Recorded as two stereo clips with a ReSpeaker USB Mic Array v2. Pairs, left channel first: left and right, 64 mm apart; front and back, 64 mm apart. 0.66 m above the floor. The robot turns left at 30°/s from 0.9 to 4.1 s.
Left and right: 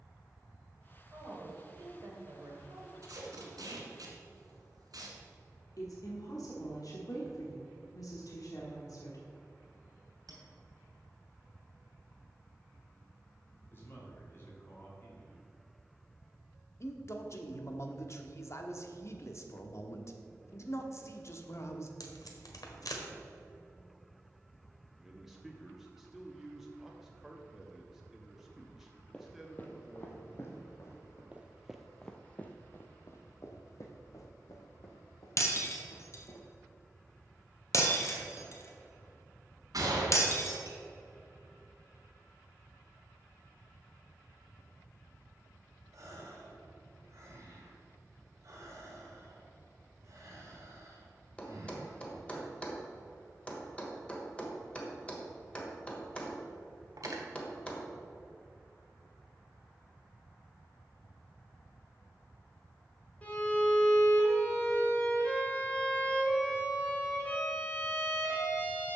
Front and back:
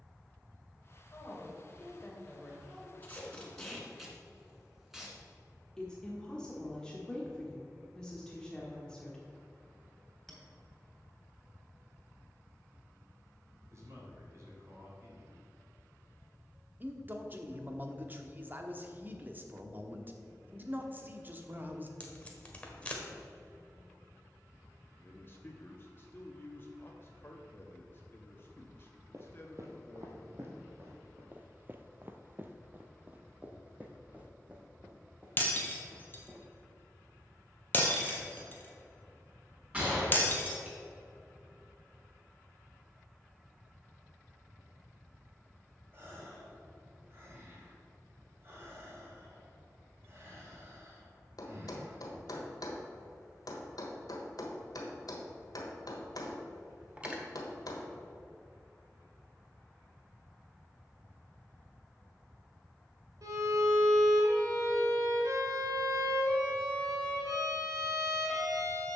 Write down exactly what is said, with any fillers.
It's impossible I should wait for you, Missus Tuchel answered. His mother is a god indeed. In dodging him among the trees, I was heedless for a moment, and did not see just where I was... Many speakers still use ox cart methods in their speech instead of employing pen.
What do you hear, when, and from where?
1.1 s a woman speaking: 45° right, 3 m; by 2.9 s 100° right, 3 m
3.0 s tape being pulled: 65° right, 2.0 m; by 5.2 s 95° right, 2.0 m
5.8 s a woman speaking: 75° left, 1.3 m
10.3 s a clink: 90° right, 3 m
13.7 s a man speaking: 140° left, 3 m
16.8 s a man speaking: 125° left, 1.0 m
22.0 s tape being pulled: 70° left, 1.3 m
25.0 s a man speaking: 5° right, 1.0 m
29.1 s footsteps: 165° left, 0.9 m; by 31.2 s 130° left, 2.5 m
31.3 s footsteps: 145° right, 0.7 m; by 36.4 s 105° left, 2.5 m
35.4 s breaking glass: 55° left, 1.5 m
39.7 s a gunshot: 110° right, 2.5 m
45.9 s a gasp: 130° right, 3 m
51.4 s a thud: 20° left, 1.3 m
57.0 s cutlery clinking: 110° right, 1.2 m
63.2 s a violin: 155° left, 2.0 m